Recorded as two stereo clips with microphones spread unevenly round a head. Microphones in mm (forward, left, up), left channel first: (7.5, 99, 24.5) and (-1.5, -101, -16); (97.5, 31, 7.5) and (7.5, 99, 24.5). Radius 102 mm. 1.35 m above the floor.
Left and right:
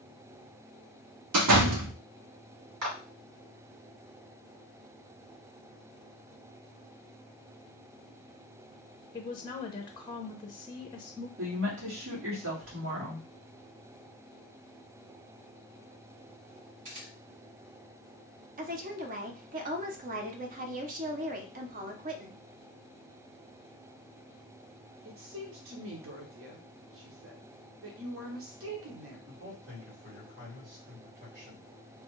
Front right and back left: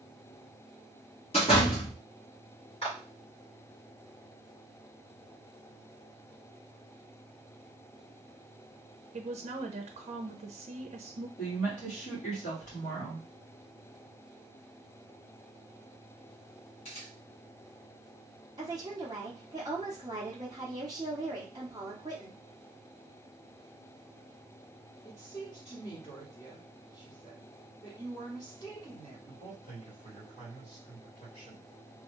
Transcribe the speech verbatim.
It was now a dead calm with the sea as smooth. So you meant to shoot yourself tomorrow? As I turned away, they almost collided with Hideyoshi O'Leary and Paula Quinton. It seems to me, Dorothea, she said, that you are mistaken there. We both thank you for your kindness and protection.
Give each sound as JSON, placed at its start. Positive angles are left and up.
{"t": 1.3, "sound": "a door slam", "azimuth_deg": -105, "distance_m": 0.8}
{"t": 2.8, "sound": "a clap", "azimuth_deg": -100, "distance_m": 1.6}
{"t": 9.1, "sound": "a woman speaking", "azimuth_deg": 150, "distance_m": 0.5}
{"t": 11.4, "sound": "a woman speaking", "azimuth_deg": -65, "distance_m": 1.9}
{"t": 16.9, "sound": "a camera shutter", "azimuth_deg": -40, "distance_m": 2.0}
{"t": 18.6, "sound": "a woman speaking", "azimuth_deg": -145, "distance_m": 0.6}
{"t": 25.1, "sound": "a woman speaking", "azimuth_deg": -105, "distance_m": 1.0}
{"t": 29.2, "sound": "a man speaking", "azimuth_deg": -55, "distance_m": 2.0}